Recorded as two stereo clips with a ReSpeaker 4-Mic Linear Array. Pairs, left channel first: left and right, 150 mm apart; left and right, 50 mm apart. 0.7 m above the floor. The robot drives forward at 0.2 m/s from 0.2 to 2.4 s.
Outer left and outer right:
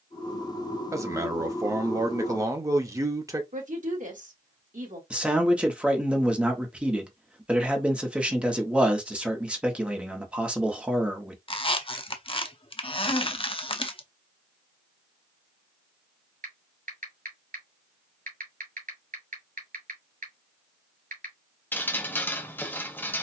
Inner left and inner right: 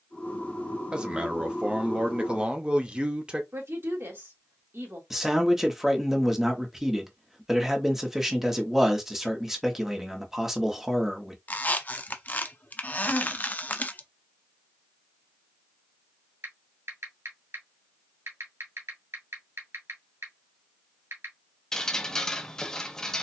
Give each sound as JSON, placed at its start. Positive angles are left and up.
{"t": 0.9, "sound": "a man speaking", "side_deg": -20, "distance_m": 0.8}
{"t": 3.5, "sound": "a woman speaking", "side_deg": -60, "distance_m": 1.8}
{"t": 5.1, "sound": "a man speaking", "side_deg": -10, "distance_m": 1.0}
{"t": 11.5, "sound": "a squeak", "side_deg": 35, "distance_m": 0.5}
{"t": 16.4, "sound": "typing on a keyboard", "side_deg": -70, "distance_m": 2.0}
{"t": 21.7, "sound": "dripping", "side_deg": 10, "distance_m": 0.6}